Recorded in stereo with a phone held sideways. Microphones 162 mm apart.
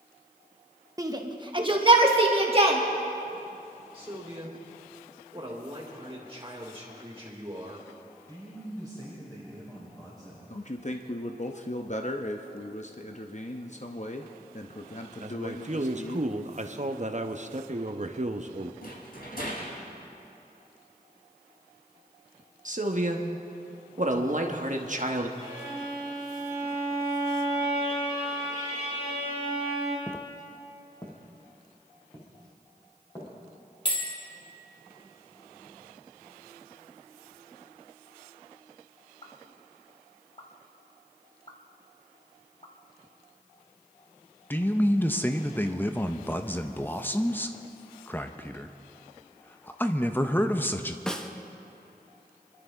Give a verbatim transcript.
Leaving, and you'll never see me again! Sylvia, what a light-hearted, childish creature you are. Do you mean to say that they live on Hudson? Don't you think we would both feel better if we was to intervene in some way and prevent them doing? My feelings cooled, I saw that I was stepping over hills open. Sylvia, what a light-hearted child. Do you mean to say that they live on buds and blossoms? Cried Peter. I never heard of such a thing.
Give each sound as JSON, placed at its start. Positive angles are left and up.
{"t": 1.0, "sound": "a shout", "side_deg": -20, "distance_m": 1.0}
{"t": 3.9, "sound": "a man speaking", "side_deg": -25, "distance_m": 2.5}
{"t": 8.3, "sound": "a man speaking", "side_deg": 20, "distance_m": 3.5}
{"t": 10.5, "sound": "a man speaking", "side_deg": 45, "distance_m": 0.7}
{"t": 15.2, "sound": "a man speaking", "side_deg": -45, "distance_m": 0.7}
{"t": 18.8, "sound": "a rattle", "side_deg": 65, "distance_m": 3.5}
{"t": 22.6, "sound": "a man speaking", "side_deg": -50, "distance_m": 1.0}
{"t": 25.4, "sound": "a violin", "side_deg": 50, "distance_m": 3.5}
{"t": 30.1, "sound": "footsteps", "side_deg": 10, "distance_m": 1.0}
{"t": 33.9, "sound": "a bell", "side_deg": 30, "distance_m": 2.5}
{"t": 39.2, "sound": "a pop", "side_deg": 35, "distance_m": 1.5}
{"t": 44.5, "sound": "a man speaking", "side_deg": 10, "distance_m": 0.6}
{"t": 51.1, "sound": "a snare drum", "side_deg": 5, "distance_m": 0.9}